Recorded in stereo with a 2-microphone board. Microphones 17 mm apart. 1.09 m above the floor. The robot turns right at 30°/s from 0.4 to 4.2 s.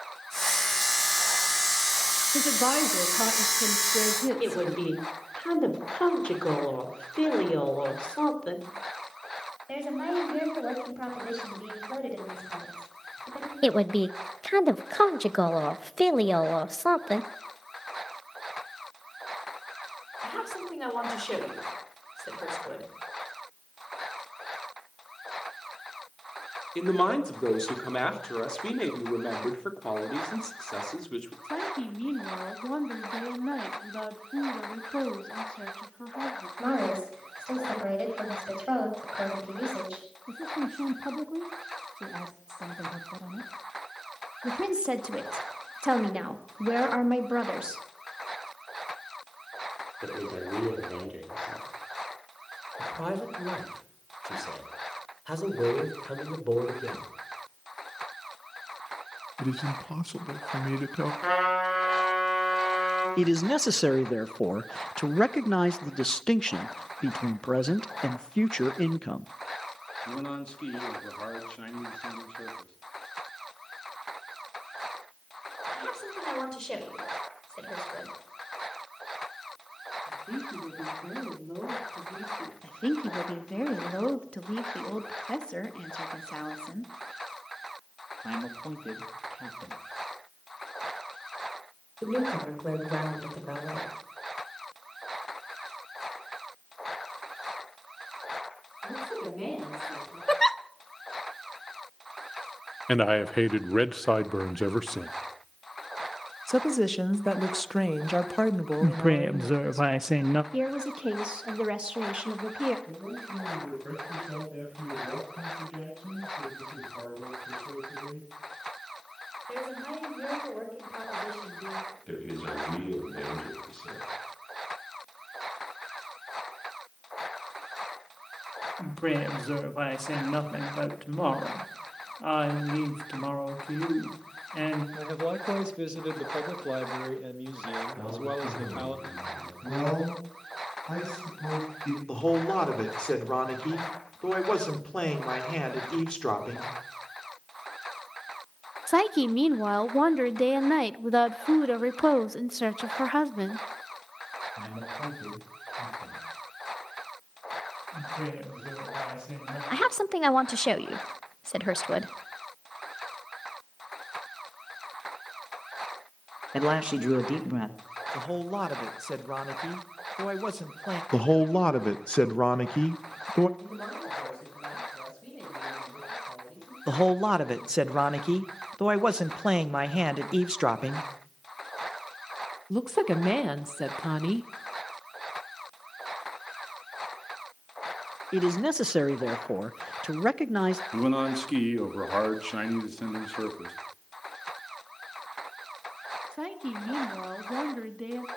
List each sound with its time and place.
2.3 s a woman speaking: 40° right, 2 m; by 4.8 s 15° left, 2 m
4.4 s a woman speaking: 80° left, 3 m
9.7 s a woman speaking: 55° right (ahead or behind), 7 m
13.6 s a woman speaking: 10° left (ahead or behind), 0.8 m
20.2 s a woman speaking: 15° left (ahead or behind), 5 m
26.8 s a man speaking: 45° left (ahead or behind), 2.5 m
31.4 s a woman speaking: 60° left (ahead or behind), 2 m
36.6 s a woman speaking: 85° right, 6.5 m
40.3 s a woman speaking: 45° right (ahead or behind), 1.6 m
44.4 s a woman speaking: 70° right (ahead or behind), 2 m
50.0 s a man speaking: 80° right, 3.5 m
52.8 s a man speaking: 25° right (ahead or behind), 3.5 m
59.4 s a man speaking: 20° right (ahead or behind), 1.0 m
61.2 s a trumpet: 10° right (ahead or behind), 8 m
63.2 s a man speaking: 40° left (ahead or behind), 0.7 m
70.0 s a man speaking: 75° left (ahead or behind), 2.5 m
75.7 s a woman speaking: 45° left (ahead or behind), 4.5 m
80.1 s a woman speaking: 40° right (ahead or behind), 3 m
82.6 s a woman speaking: 70° left (ahead or behind), 2 m
88.2 s a man speaking: 60° right (ahead or behind), 2 m
92.0 s a woman speaking: 30° right (ahead or behind), 4.5 m
98.8 s a woman speaking: 5° left (ahead or behind), 9.5 m
100.3 s a giggle: 25° left (ahead or behind), 0.6 m
102.9 s a man speaking: 20° left (ahead or behind), 0.7 m
106.5 s a woman speaking: 10° left (ahead or behind), 1.0 m
108.8 s a woman speaking: 30° right (ahead or behind), 0.5 m
110.5 s a woman speaking: 75° right (ahead or behind), 1.8 m
112.9 s a man speaking: 40° right (ahead or behind), 8 m
119.5 s a woman speaking: 15° left (ahead or behind), 4.5 m
122.1 s a man speaking: 35° left (ahead or behind), 8 m
128.8 s a woman speaking: 25° left (ahead or behind), 2.5 m
134.9 s a man speaking: 70° right (ahead or behind), 1.6 m
138.0 s a man speaking: 75° right (ahead or behind), 7 m
139.6 s a man speaking: 55° left (ahead or behind), 7.5 m
142.1 s a man speaking: 70° left (ahead or behind), 3 m
148.9 s a woman speaking: 15° right (ahead or behind), 0.6 m
154.6 s a man speaking: 30° right (ahead or behind), 5 m
157.9 s a woman speaking: 60° right (ahead or behind), 7.5 m
159.7 s a woman speaking: 30° left (ahead or behind), 0.5 m
166.5 s a man speaking: 60° right (ahead or behind), 1.3 m
168.1 s a man speaking: 30° right (ahead or behind), 1.4 m
171.1 s a man speaking: 85° left, 0.5 m
173.6 s a man speaking: 75° left (ahead or behind), 7 m
176.9 s a man speaking: 45° right (ahead or behind), 0.8 m
182.7 s a woman speaking: 30° right (ahead or behind), 0.8 m
188.3 s a man speaking: 45° right (ahead or behind), 0.6 m
190.9 s a man speaking: 15° right (ahead or behind), 1.5 m
196.3 s a woman speaking: 65° right (ahead or behind), 1.6 m